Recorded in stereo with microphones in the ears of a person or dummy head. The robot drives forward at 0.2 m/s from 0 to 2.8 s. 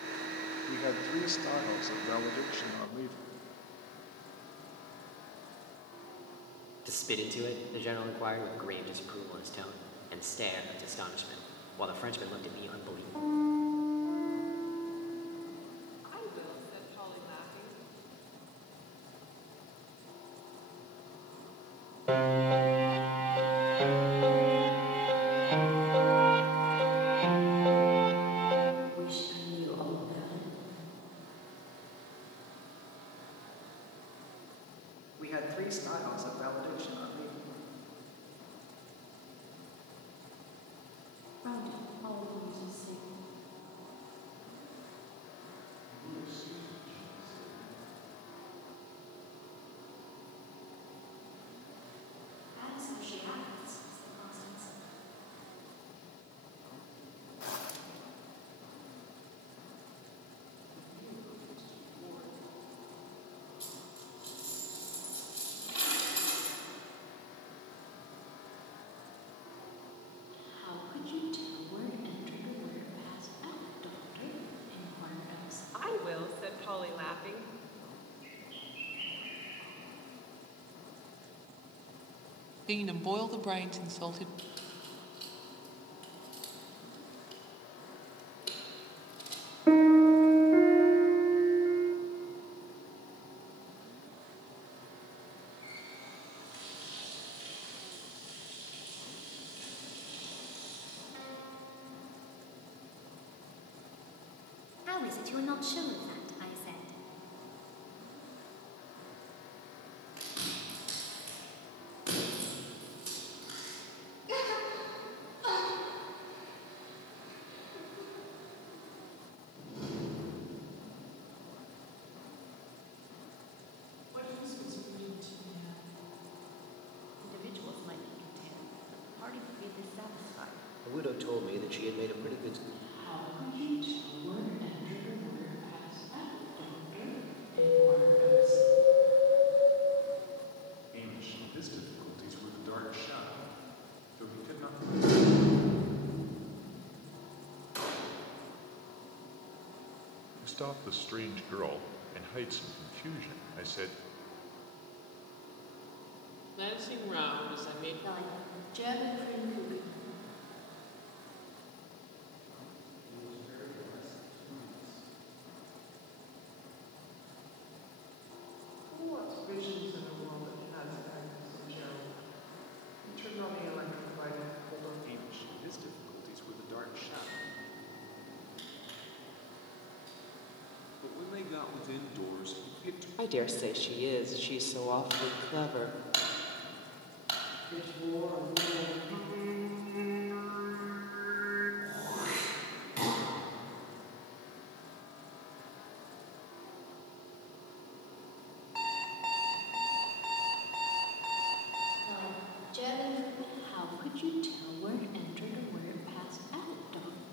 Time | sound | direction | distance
0.7 | a man speaking | 50° left (ahead or behind) | 0.7 m
6.8 | a man speaking | 10° left (ahead or behind) | 0.8 m
13.1 | a piano | 40° left (ahead or behind) | 3 m
16.0 | a woman speaking | 25° left (ahead or behind) | 1.2 m
22.1 | a piano | 10° left (ahead or behind) | 0.6 m
28.8 | a woman speaking | 25° left (ahead or behind) | 2.5 m
35.2 | a man speaking | 55° left (ahead or behind) | 1.7 m
41.4 | a woman speaking | 55° left (ahead or behind) | 1.3 m
45.9 | a man speaking | 15° right (ahead or behind) | 5 m
52.5 | a woman speaking | 65° left (ahead or behind) | 4 m
57.4 | a zipper | 55° left (ahead or behind) | 0.7 m
60.6 | a woman speaking | 75° left (ahead or behind) | 4 m
63.6 | a dropped coin | 40° left (ahead or behind) | 3 m
70.3 | a woman speaking | 60° left (ahead or behind) | 2.5 m
75.7 | a woman speaking | 10° right (ahead or behind) | 1.1 m
78.2 | a bird | 55° left (ahead or behind) | 3.5 m
82.7 | a woman speaking | 5° left (ahead or behind) | 0.6 m
84.4 | a squeak | 50° left (ahead or behind) | 1.7 m
89.7 | a piano | 5° left (ahead or behind) | 0.9 m
95.6 | a running tap | 25° left (ahead or behind) | 2.5 m
101.1 | a guitar | 20° right (ahead or behind) | 1.8 m
104.9 | a woman speaking | 45° left (ahead or behind) | 1.1 m
110.2 | chewing | 30° left (ahead or behind) | 3.5 m
114.3 | a gasp | 55° left (ahead or behind) | 2.5 m
119.5 | a door slam | 35° left (ahead or behind) | 4.5 m
124.1 | a woman speaking | 80° left | 5 m
127.2 | a woman speaking | 20° right (ahead or behind) | 1.0 m
130.8 | a man speaking | 5° right (ahead or behind) | 0.7 m
132.7 | a woman speaking | 30° right (ahead or behind) | 4.5 m
137.6 | an alarm | 40° left (ahead or behind) | 1.3 m
140.9 | a man speaking | 55° left (ahead or behind) | 2 m
144.8 | a door slam | 40° left (ahead or behind) | 1.0 m
147.8 | a gunshot | 5° left (ahead or behind) | 1.2 m
150.4 | a man speaking | 20° right (ahead or behind) | 0.6 m
156.6 | a woman speaking | 55° left (ahead or behind) | 1.2 m
158.0 | a woman speaking | 35° left (ahead or behind) | 1.7 m
163.1 | a man speaking | 10° left (ahead or behind) | 4 m
168.9 | a woman speaking | 10° left (ahead or behind) | 2.5 m
175.1 | a man speaking | 40° left (ahead or behind) | 1.0 m
177.1 | a microwave | centre (ahead or behind) | 3.5 m
178.6 | crushing | 70° left (ahead or behind) | 4 m
181.0 | a man speaking | 45° left (ahead or behind) | 0.7 m
183.2 | a woman speaking | 45° left (ahead or behind) | 0.9 m
185.1 | a clunk | 40° left (ahead or behind) | 3 m
187.7 | a woman speaking | 30° left (ahead or behind) | 3 m
189.1 | singing | 10° right (ahead or behind) | 0.8 m
191.8 | throat clearing | centre (ahead or behind) | 3.5 m
198.8 | an alarm clock | 25° left (ahead or behind) | 1.4 m
202.1 | a woman speaking | 60° left (ahead or behind) | 3.5 m
203.4 | a woman speaking | 30° left (ahead or behind) | 1.3 m